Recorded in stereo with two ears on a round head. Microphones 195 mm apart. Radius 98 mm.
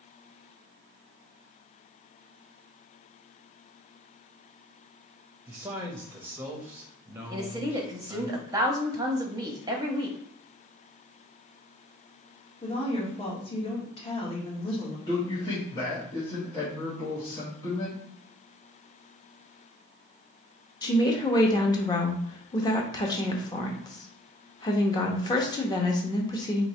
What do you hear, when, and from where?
5.5 s a man speaking: 10° right (ahead or behind), 0.8 m
7.3 s a woman speaking: 15° right (ahead or behind), 0.7 m
12.6 s a woman speaking: 25° left (ahead or behind), 1.7 m
15.1 s a man speaking: 20° left (ahead or behind), 1.6 m
20.8 s a woman speaking: 20° left (ahead or behind), 0.8 m